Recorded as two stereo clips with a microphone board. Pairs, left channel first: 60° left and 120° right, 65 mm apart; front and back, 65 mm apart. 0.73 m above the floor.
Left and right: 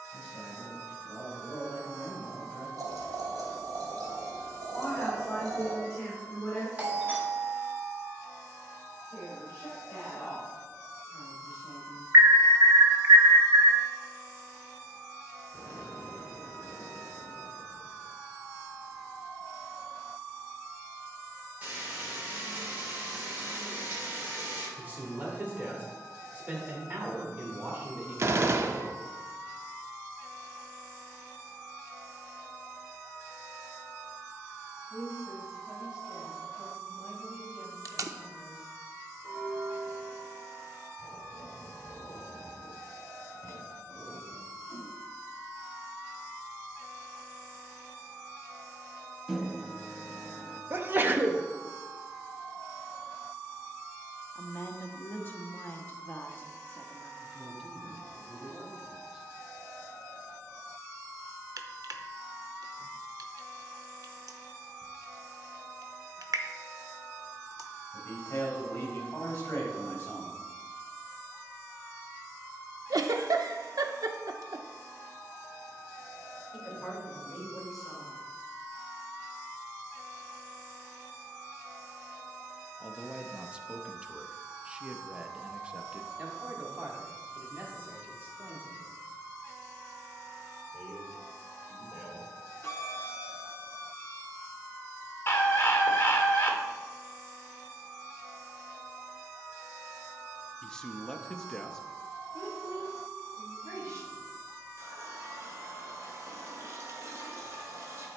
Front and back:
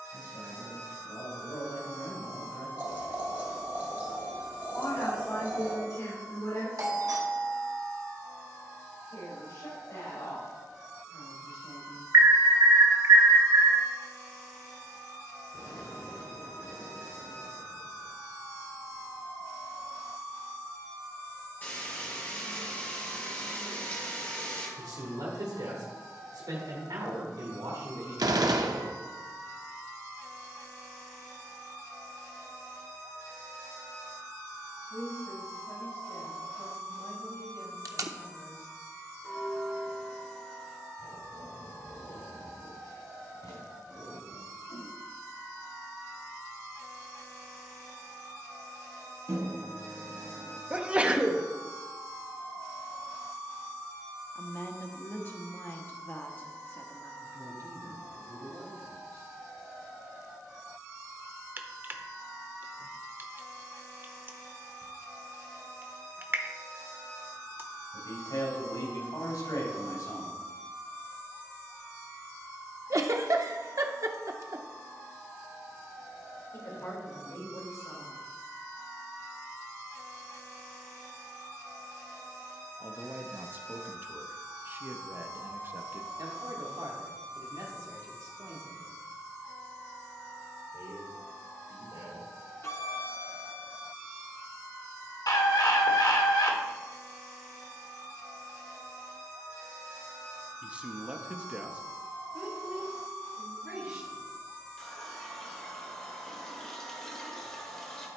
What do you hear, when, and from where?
0.1 s a man speaking: 5° left, 3.5 m
2.8 s boiling: 120° right, 3.5 m
4.7 s a woman speaking: 5° right, 3 m
6.8 s a doorbell: 175° left, 1.8 m
9.1 s a woman speaking: 5° left, 3.5 m
12.1 s an alarm: 150° right, 0.8 m
15.5 s an explosion: 10° left, 1.8 m
21.6 s frying: 60° right, 2.5 m
24.8 s a man speaking: straight behind, 1.8 m
28.2 s a gunshot: 165° right, 0.6 m
34.9 s a woman speaking: 45° right, 3.5 m
37.9 s tape being pulled: 150° right, 0.6 m
39.2 s a bell: 80° right, 1.3 m
41.0 s a zipper: 10° left, 3 m
44.7 s a whoosh: 15° right, 3 m
49.3 s a microwave: 155° left, 0.6 m
50.7 s a sneeze: 130° right, 0.7 m
54.4 s a woman speaking: 30° left, 0.8 m
57.2 s a man speaking: 160° left, 2 m
61.6 s crushing: 125° right, 0.6 m
67.9 s a man speaking: 5° left, 4 m
72.9 s a giggle: 140° right, 0.6 m
76.5 s a woman speaking: 30° right, 3 m
82.8 s a man speaking: straight behind, 0.6 m
86.2 s a man speaking: straight behind, 1.7 m
90.7 s a man speaking: 170° right, 2.5 m
92.6 s a violin: 30° left, 0.8 m
95.3 s a scream: 10° left, 1.7 m
100.6 s a man speaking: 130° left, 0.5 m
102.3 s a woman speaking: 110° right, 3 m
104.8 s a running tap: 80° right, 1.7 m